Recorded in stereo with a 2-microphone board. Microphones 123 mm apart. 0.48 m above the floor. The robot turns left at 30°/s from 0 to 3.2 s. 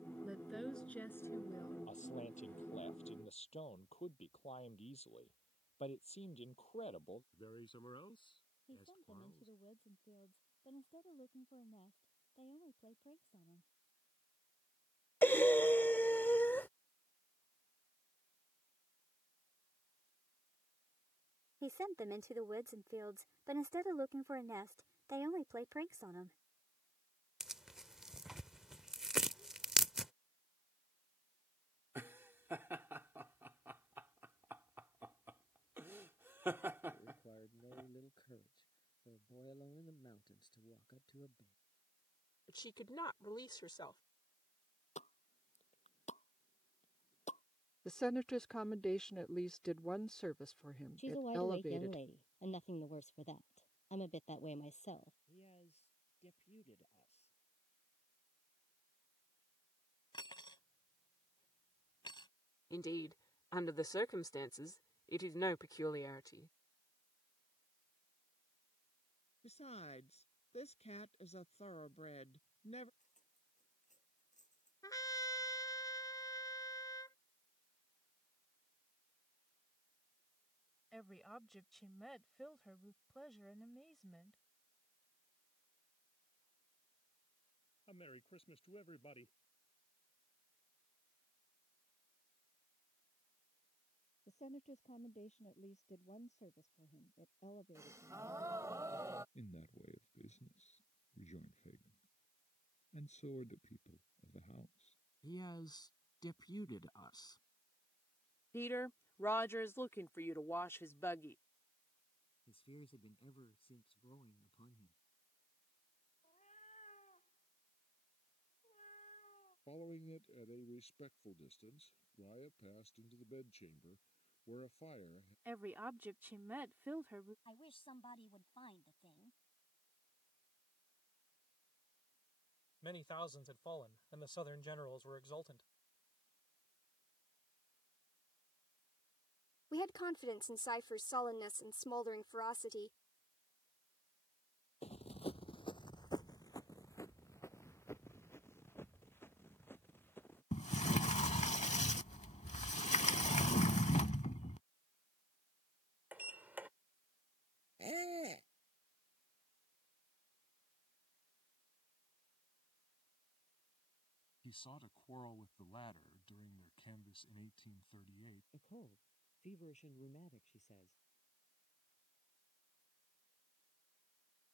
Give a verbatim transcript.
Let those jest who will. A slanting cleft in the stone could be climbed easily, but it seemed incredible. Bury somewhere else? He sent them into the woods and fields, but instead of looking for a nest, they only played pranks on him. He sent them into the woods and fields, but instead of looking for a nest, they only played pranks on him. It required very little courage for a boy alone in the mountains to walk up to a boat. But she could not release herself. The senator's commendation at least did one service for him. She's it a wide-awake young lady, and nothing the worse for that. I'm a bit that way myself. He has deputed us. Indeed, under the circumstances, it is no peculiarity. Besides, this cat is a thoroughbred. Never... Every object she met filled her with pleasure and amazement. A Merry Christmas to everybody. The senator's commendation at least did one service for him. It elevated him. Oh. In that way of business, rejoined Fagin. And so are the people of the house. He has deputed us. Peter, Roger is looking for you to wash his buggy. His fears have been ever since growing upon him. Following it at a respectful distance, Raya passed into the bedchamber, where a fire... Every object she met filled her with... I wish somebody would find the thing. Many thousands had fallen, and the southern generals were exultant. We had confidence in Cypher's sullenness and smoldering ferocity. He sought a quarrel with the latter during their canvass in eighteen thirty-eight. A cold. Feverish and rheumatic, she says.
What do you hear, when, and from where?
0.2 s a woman speaking: 170° right; by 1.8 s 145° left
1.9 s a man speaking: 105° left; by 7.2 s 60° left
7.3 s a man speaking: 45° left (ahead or behind)
8.7 s a woman speaking: 55° left (ahead or behind)
15.2 s breathing: 15° left (ahead or behind)
21.6 s a woman speaking: 25° right (ahead or behind)
27.4 s tearing paper: 5° right (ahead or behind)
31.9 s laughter: 20° right (ahead or behind)
36.9 s a man speaking: 40° left (ahead or behind)
42.5 s a woman speaking: 35° left (ahead or behind)
45.0 s a pop: 70° left (ahead or behind)
47.9 s a woman speaking: 5° left (ahead or behind)
51.0 s a woman speaking: 75° left (ahead or behind)
55.3 s a man speaking: 60° left (ahead or behind)
60.1 s cutlery clinking: 40° left (ahead or behind)
62.7 s a woman speaking: 30° left (ahead or behind)
69.4 s a woman speaking: 60° left (ahead or behind)
73.0 s keys jangling: 85° left
74.8 s a trumpet: 30° left (ahead or behind)
80.9 s a woman speaking: centre (ahead or behind)
87.9 s a man speaking: 50° left (ahead or behind)
94.3 s a woman speaking: 70° left (ahead or behind)
97.8 s a gasp: 25° right (ahead or behind)
99.3 s a man speaking: 70° left (ahead or behind)
105.2 s a man speaking: 35° left (ahead or behind)
108.5 s a woman speaking: 20° left (ahead or behind)
112.5 s a man speaking: 50° left (ahead or behind)
116.2 s a cat meowing: 75° left (ahead or behind)
119.7 s a man speaking: 60° left (ahead or behind)
125.5 s a woman speaking: 15° right (ahead or behind)
127.5 s a woman speaking: 50° left (ahead or behind)
132.8 s a man speaking: 40° left (ahead or behind)
139.7 s a woman speaking: 40° left (ahead or behind)
144.8 s running footsteps: 65° left (ahead or behind); by 150.4 s 15° left (ahead or behind)
150.5 s a sliding door: 70° left (ahead or behind)
156.1 s a sliding door: 15° right (ahead or behind)
157.8 s a squeak: 55° right (ahead or behind)
164.4 s a man speaking: 45° left (ahead or behind)
168.5 s a man speaking: 75° left (ahead or behind)